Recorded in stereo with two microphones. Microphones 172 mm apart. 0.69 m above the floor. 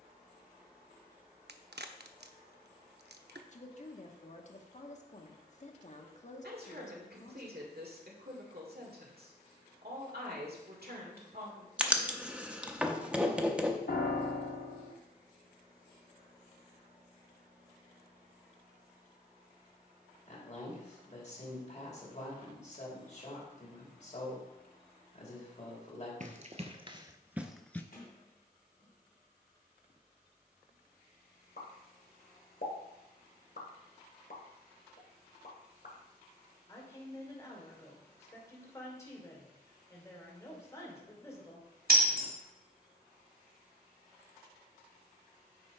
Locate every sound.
1.5 s a crack: 80° right, 0.5 m
3.5 s a woman speaking: 45° left (ahead or behind), 1.0 m
6.4 s a woman speaking: 70° right (ahead or behind), 1.9 m
11.8 s writing: 5° right (ahead or behind), 0.6 m
13.9 s a piano: 70° left (ahead or behind), 0.7 m
20.3 s a man speaking: 45° left (ahead or behind), 3 m
26.2 s running footsteps: 50° right (ahead or behind), 0.9 m; by 27.8 s 15° left (ahead or behind), 0.6 m
27.9 s a sliding door: 65° left (ahead or behind), 2.5 m
31.6 s a pop: 70° left (ahead or behind), 1.6 m
36.7 s a woman speaking: 20° left (ahead or behind), 2 m
41.9 s breaking glass: 70° right (ahead or behind), 2 m